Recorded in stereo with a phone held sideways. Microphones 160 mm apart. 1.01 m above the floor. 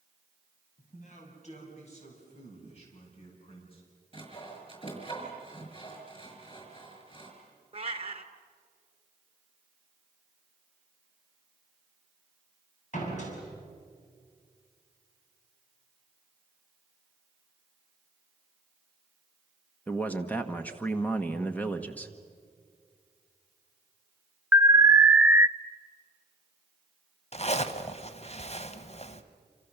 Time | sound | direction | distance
0.8 | a man speaking | 50° left (ahead or behind) | 7 m
4.1 | sawing | 35° left (ahead or behind) | 6 m
7.7 | a cat meowing | 35° right (ahead or behind) | 1.4 m
12.9 | a door slam | 50° left (ahead or behind) | 6.5 m
19.9 | a man speaking | 10° left (ahead or behind) | 1.2 m
24.5 | an alarm | 10° right (ahead or behind) | 0.6 m
27.3 | a zipper | 40° left (ahead or behind) | 1.2 m